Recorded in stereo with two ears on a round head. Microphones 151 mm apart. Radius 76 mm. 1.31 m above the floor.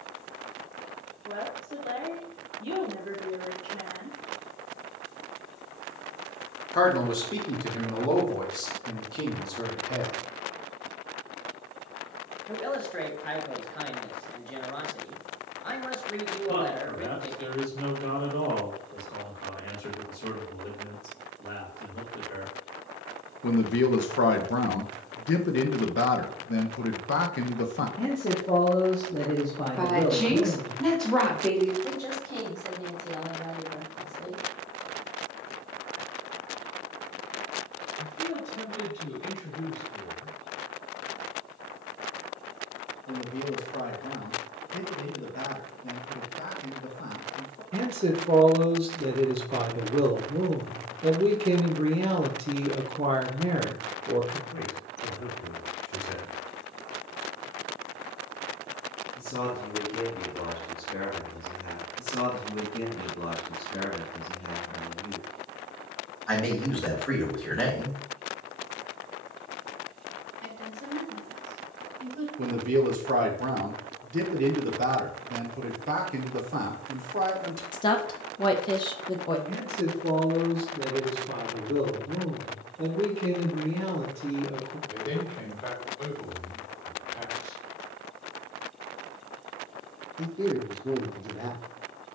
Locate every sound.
1.2 s a woman speaking: 55° right (ahead or behind), 0.8 m
6.7 s a man speaking: 25° left (ahead or behind), 1.0 m
12.5 s a man speaking: 10° left (ahead or behind), 0.9 m
16.5 s a man speaking: 60° left (ahead or behind), 1.5 m
23.4 s a man speaking: 75° left (ahead or behind), 0.5 m
28.0 s a man speaking: 20° left (ahead or behind), 0.7 m
29.8 s a woman speaking: 5° left (ahead or behind), 1.0 m
31.8 s a woman speaking: 20° left (ahead or behind), 1.7 m
38.0 s a man speaking: 35° left (ahead or behind), 1.7 m
43.1 s a man speaking: 50° left (ahead or behind), 0.9 m
47.7 s a man speaking: 35° right (ahead or behind), 0.6 m
54.5 s a man speaking: 80° left, 1.0 m
59.2 s a man speaking: 55° left (ahead or behind), 2.5 m
62.0 s a man speaking: 60° left (ahead or behind), 2.5 m
66.3 s a man speaking: 5° left (ahead or behind), 1.4 m
70.4 s a woman speaking: 45° right (ahead or behind), 1.3 m
72.4 s a man speaking: 50° right (ahead or behind), 0.8 m
77.7 s a woman speaking: 25° left (ahead or behind), 0.6 m
79.5 s a man speaking: 40° right (ahead or behind), 1.1 m
84.9 s a man speaking: 20° left (ahead or behind), 1.6 m
90.2 s a man speaking: 25° right (ahead or behind), 0.6 m